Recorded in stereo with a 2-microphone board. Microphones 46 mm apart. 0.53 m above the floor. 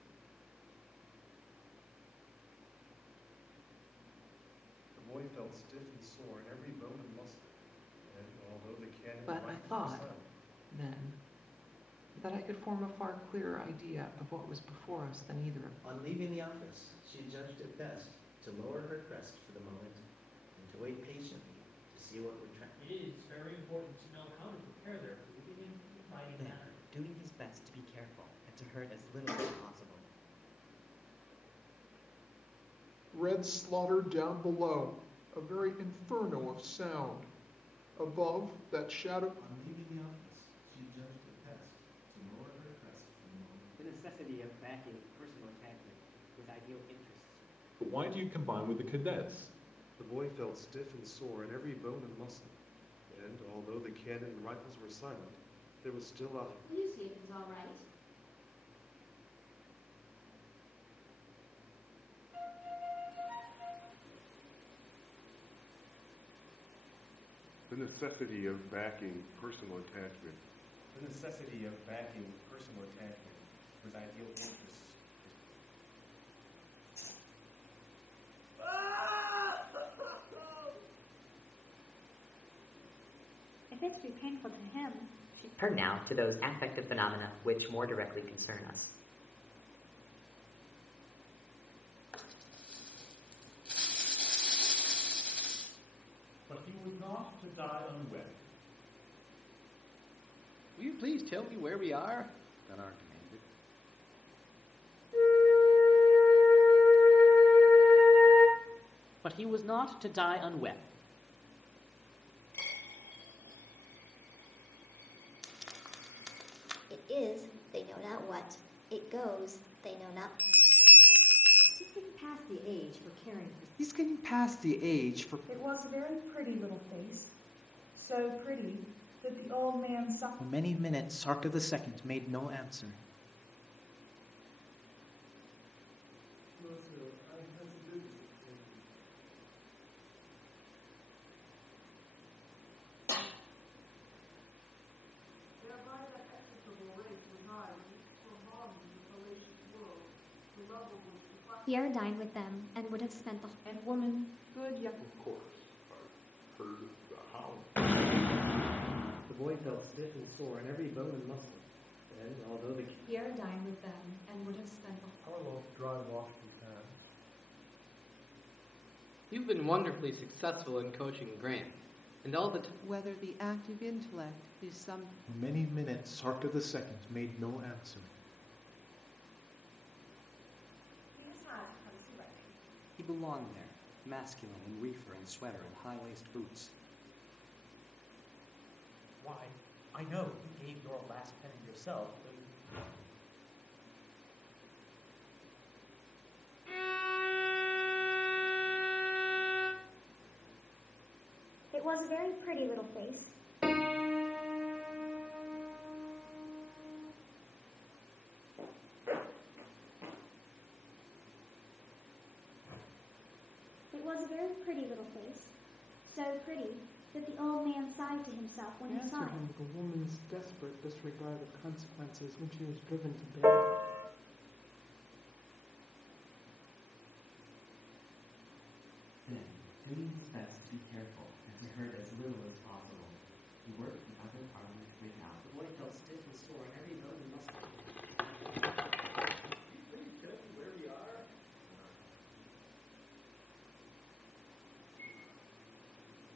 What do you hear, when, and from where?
5.0 s a man speaking: centre (ahead or behind), 2.5 m
9.3 s a woman speaking: 25° right (ahead or behind), 1.4 m
15.8 s a man speaking: 30° right (ahead or behind), 2 m
22.8 s a man speaking: 40° left (ahead or behind), 4 m
26.4 s a man speaking: centre (ahead or behind), 1.6 m
29.3 s a door slam: 70° left (ahead or behind), 6.5 m
33.1 s a woman speaking: 10° right (ahead or behind), 1.3 m
39.4 s a man speaking: 75° right (ahead or behind), 3.5 m
43.8 s a man speaking: 10° right (ahead or behind), 1.4 m
47.8 s a man speaking: 35° right (ahead or behind), 1.3 m
50.0 s a man speaking: centre (ahead or behind), 1.5 m
56.6 s a woman speaking: 55° left (ahead or behind), 5 m
62.3 s a violin: 30° right (ahead or behind), 1.2 m
67.7 s a man speaking: 35° left (ahead or behind), 1.0 m
70.9 s a man speaking: 5° right (ahead or behind), 3 m
74.4 s crumpling: 80° left, 3 m
78.6 s crying: 80° right, 1.5 m
83.7 s a woman speaking: 45° left (ahead or behind), 1.4 m
85.6 s a man speaking: 50° left (ahead or behind), 1.3 m
92.1 s a rattle: 25° left (ahead or behind), 1.8 m
96.5 s a man speaking: 35° left (ahead or behind), 2.5 m
100.8 s a man speaking: 20° right (ahead or behind), 0.8 m
105.1 s a flute: 55° left (ahead or behind), 3 m
109.2 s a man speaking: 20° left (ahead or behind), 0.8 m
112.5 s a dropped coin: 55° left (ahead or behind), 4.5 m
115.4 s frying: 15° right (ahead or behind), 0.9 m
116.9 s a woman speaking: 5° right (ahead or behind), 1.5 m
120.4 s a bell: 35° right (ahead or behind), 0.7 m
121.8 s a woman speaking: centre (ahead or behind), 1.2 m
123.8 s a woman speaking: centre (ahead or behind), 0.8 m
125.5 s a woman speaking: 65° right (ahead or behind), 2 m
130.4 s a man speaking: 5° right (ahead or behind), 0.8 m
136.6 s a man speaking: 70° left (ahead or behind), 7 m
143.1 s a snare drum: 65° left (ahead or behind), 6.5 m
145.6 s a woman speaking: 30° left (ahead or behind), 5 m
151.7 s a woman speaking: 15° left (ahead or behind), 0.7 m
153.7 s a woman speaking: 35° left (ahead or behind), 1.6 m
155.0 s a man speaking: 30° left (ahead or behind), 1.4 m
157.8 s an explosion: 35° left (ahead or behind), 3.5 m
159.3 s a man speaking: 30° right (ahead or behind), 1.4 m
163.1 s a woman speaking: centre (ahead or behind), 2.5 m
165.2 s a man speaking: 70° right (ahead or behind), 2 m
169.3 s a man speaking: 25° right (ahead or behind), 1.3 m
172.8 s a woman speaking: 15° right (ahead or behind), 0.6 m
175.3 s a man speaking: centre (ahead or behind), 0.9 m
181.2 s a woman speaking: 60° left (ahead or behind), 3.5 m
183.0 s a man speaking: 5° right (ahead or behind), 0.9 m
189.2 s a man speaking: 5° left (ahead or behind), 2 m
192.6 s a whoosh: 30° left (ahead or behind), 5.5 m
196.7 s a violin: 30° left (ahead or behind), 1.1 m
201.7 s a woman speaking: 45° left (ahead or behind), 1.4 m
203.6 s a piano: 25° right (ahead or behind), 0.7 m
208.6 s a zipper: 70° right (ahead or behind), 1.9 m
212.6 s a whoosh: 65° left (ahead or behind), 2 m
213.9 s a woman speaking: 25° right (ahead or behind), 1.1 m
218.9 s a woman speaking: 20° left (ahead or behind), 0.9 m
223.4 s a piano: 75° right (ahead or behind), 0.9 m
229.2 s a man speaking: 60° left (ahead or behind), 3 m
235.4 s a man speaking: 10° left (ahead or behind), 3.5 m
237.5 s a rattle: 35° left (ahead or behind), 0.6 m
239.7 s a man speaking: 30° left (ahead or behind), 5.5 m
244.9 s a microwave: 55° left (ahead or behind), 6.5 m